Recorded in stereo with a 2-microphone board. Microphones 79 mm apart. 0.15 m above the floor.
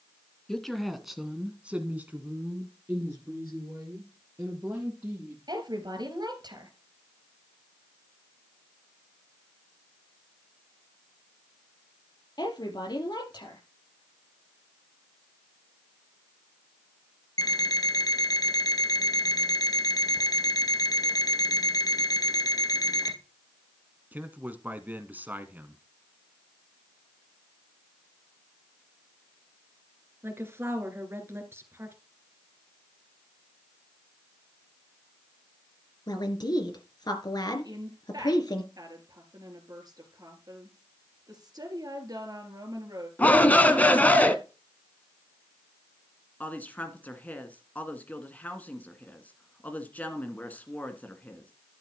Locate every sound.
0.5 s a woman speaking: 5° left (ahead or behind), 1.4 m; by 5.4 s 25° right (ahead or behind), 3.5 m
5.5 s a woman speaking: 60° right (ahead or behind), 3 m
12.4 s a woman speaking: 60° left (ahead or behind), 3.5 m
17.4 s an alarm clock: 50° left (ahead or behind), 1.7 m
24.1 s a man speaking: 20° right (ahead or behind), 1.1 m
30.2 s a woman speaking: 30° right (ahead or behind), 2 m
36.1 s a woman speaking: 55° left (ahead or behind), 2.5 m
37.6 s a woman speaking: 50° right (ahead or behind), 3 m
43.2 s a shout: 20° left (ahead or behind), 1.1 m
46.4 s a woman speaking: 20° left (ahead or behind), 1.6 m